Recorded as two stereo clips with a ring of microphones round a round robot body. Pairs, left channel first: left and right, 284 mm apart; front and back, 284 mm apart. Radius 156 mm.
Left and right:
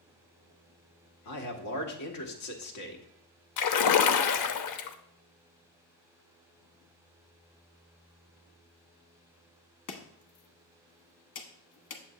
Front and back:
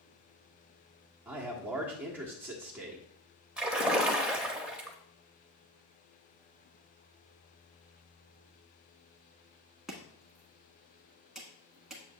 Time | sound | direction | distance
1.2 | a man speaking | 95° left | 1.5 m
3.6 | a splash | 95° left | 0.6 m
9.9 | chopping | 90° left | 1.2 m